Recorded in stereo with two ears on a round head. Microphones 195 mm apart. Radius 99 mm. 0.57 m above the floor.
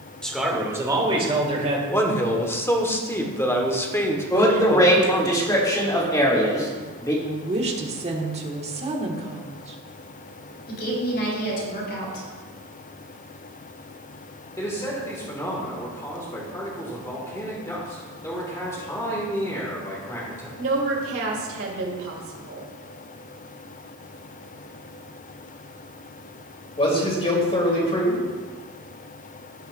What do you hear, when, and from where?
0.2 s a man speaking: 5° left (ahead or behind), 1.7 m; by 1.8 s 40° right (ahead or behind), 2.5 m
1.9 s a man speaking: 10° left (ahead or behind), 1.2 m
4.3 s a man speaking: 15° left (ahead or behind), 1.8 m
7.2 s a woman speaking: 30° right (ahead or behind), 1.4 m
10.7 s a woman speaking: 55° left (ahead or behind), 4 m
14.6 s a man speaking: 15° left (ahead or behind), 1.6 m
20.6 s a woman speaking: 60° right (ahead or behind), 2.5 m
26.8 s a man speaking: 30° left (ahead or behind), 2.5 m